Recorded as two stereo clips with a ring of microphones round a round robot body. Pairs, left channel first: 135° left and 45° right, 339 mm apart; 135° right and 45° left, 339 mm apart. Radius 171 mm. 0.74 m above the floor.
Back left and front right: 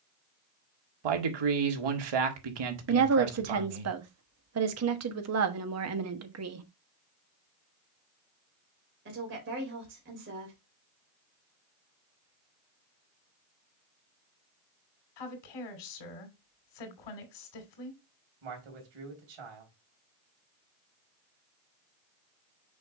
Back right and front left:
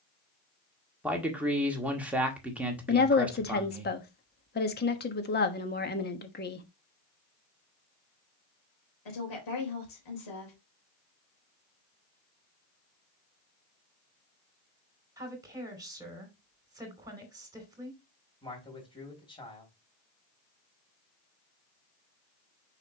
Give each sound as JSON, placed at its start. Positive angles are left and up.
{"t": 1.0, "sound": "a man speaking", "azimuth_deg": -40, "distance_m": 1.8}
{"t": 2.9, "sound": "a woman speaking", "azimuth_deg": -80, "distance_m": 1.2}
{"t": 9.1, "sound": "a woman speaking", "azimuth_deg": -105, "distance_m": 3.5}
{"t": 15.2, "sound": "a woman speaking", "azimuth_deg": 125, "distance_m": 2.5}
{"t": 18.4, "sound": "a man speaking", "azimuth_deg": -60, "distance_m": 3.5}